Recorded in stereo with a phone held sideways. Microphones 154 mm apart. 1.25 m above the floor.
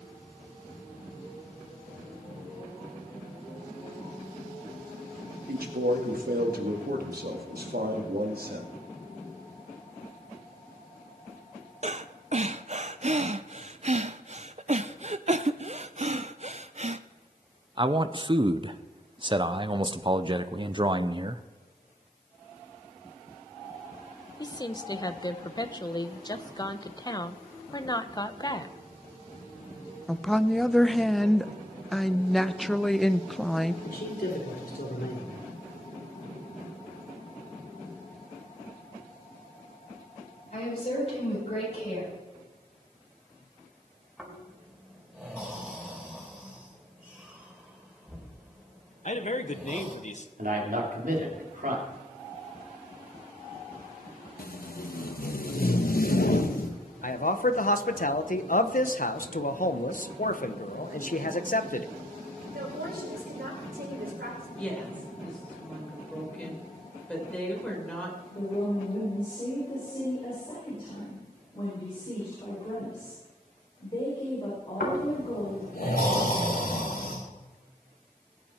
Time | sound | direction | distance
5.5 | a man speaking | 80° right | 1.9 m
11.8 | breathing | 45° right (ahead or behind) | 0.5 m
17.8 | a man speaking | 30° right (ahead or behind) | 0.6 m
24.4 | a woman speaking | 25° left (ahead or behind) | 0.8 m
30.1 | a woman speaking | centre (ahead or behind) | 0.5 m
33.8 | a man speaking | 80° left | 3 m
40.5 | a woman speaking | 45° left (ahead or behind) | 8 m
44.2 | snoring | 10° right (ahead or behind) | 3.5 m
49.0 | a man speaking | 50° left (ahead or behind) | 1.1 m
50.4 | a man speaking | 60° right (ahead or behind) | 2.5 m
54.4 | tape being pulled | 75° left (ahead or behind) | 0.9 m
57.0 | a man speaking | 65° left (ahead or behind) | 0.9 m
62.5 | a woman speaking | 80° right | 6 m
64.6 | a woman speaking | 10° left (ahead or behind) | 4 m
68.3 | a woman speaking | 35° left (ahead or behind) | 5 m
74.8 | snoring | 75° left (ahead or behind) | 4 m